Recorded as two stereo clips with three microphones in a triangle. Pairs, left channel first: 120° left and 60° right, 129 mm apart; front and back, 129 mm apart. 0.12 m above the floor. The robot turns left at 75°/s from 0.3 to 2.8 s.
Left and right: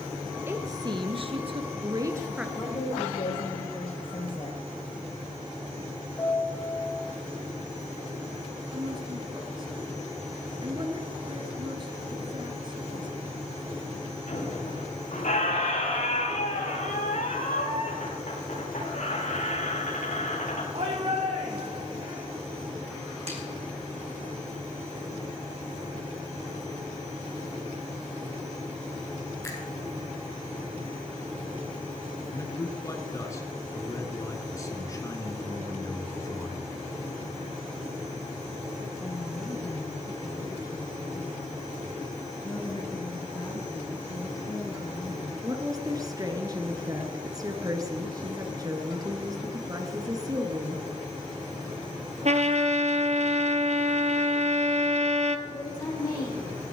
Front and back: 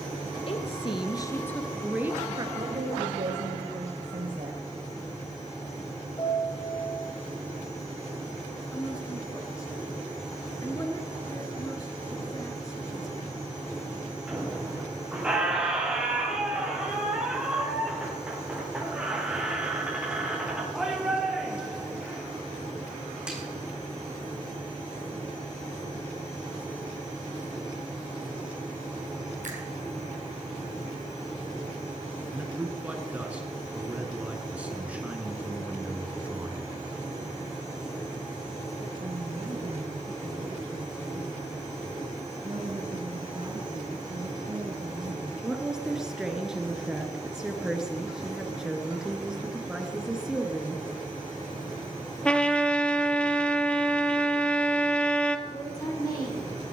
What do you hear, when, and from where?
0.5 s a woman speaking: 5° left, 1.5 m; by 2.5 s 140° right, 1.5 m
2.5 s a woman speaking: straight behind, 5.5 m; by 4.6 s 160° left, 5.5 m
6.2 s a piano: 55° left, 8 m
8.7 s a woman speaking: 45° right, 1.9 m
14.3 s a squeak: 100° left, 6 m
20.7 s a shout: 95° right, 5 m
23.3 s a snare drum: 100° right, 3.5 m
29.4 s a finger snap: 175° right, 3.5 m
32.3 s a man speaking: 115° left, 1.9 m
39.0 s a woman speaking: 160° left, 1.6 m
45.4 s a woman speaking: 100° right, 1.8 m
52.2 s a trumpet: 80° right, 0.9 m
55.5 s a woman speaking: 60° left, 4.5 m